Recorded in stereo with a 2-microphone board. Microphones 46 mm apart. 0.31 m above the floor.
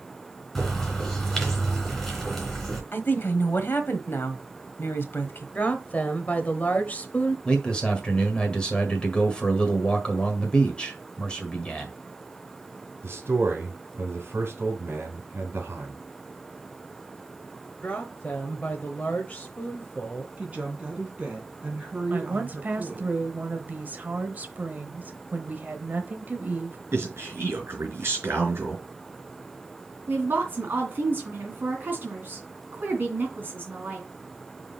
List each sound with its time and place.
0.6 s a bird: 5° left (ahead or behind), 2.5 m
2.9 s a woman speaking: 50° left (ahead or behind), 1.3 m
5.5 s a woman speaking: 35° left (ahead or behind), 1.0 m
7.5 s a man speaking: 20° left (ahead or behind), 1.5 m
13.0 s a man speaking: 55° right (ahead or behind), 3 m
17.8 s a woman speaking: 30° left (ahead or behind), 1.0 m
20.4 s a woman speaking: 25° right (ahead or behind), 3 m
22.1 s a woman speaking: 40° right (ahead or behind), 1.1 m
26.9 s a man speaking: 55° right (ahead or behind), 3.5 m
30.1 s a woman speaking: 45° right (ahead or behind), 2.5 m